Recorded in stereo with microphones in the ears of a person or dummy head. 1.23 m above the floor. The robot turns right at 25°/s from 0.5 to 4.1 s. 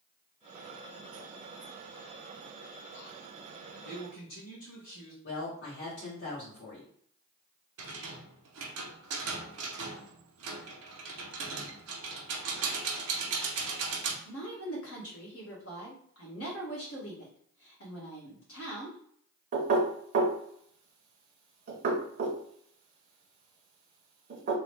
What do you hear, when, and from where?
3.8 s a man speaking: 45° left (ahead or behind), 1.3 m; by 5.1 s 35° left (ahead or behind), 1.3 m
5.2 s a woman speaking: 50° left (ahead or behind), 1.6 m
7.8 s a rattle: 70° right (ahead or behind), 0.6 m
14.2 s a woman speaking: 65° left (ahead or behind), 1.2 m
19.5 s knocking: 40° right (ahead or behind), 0.6 m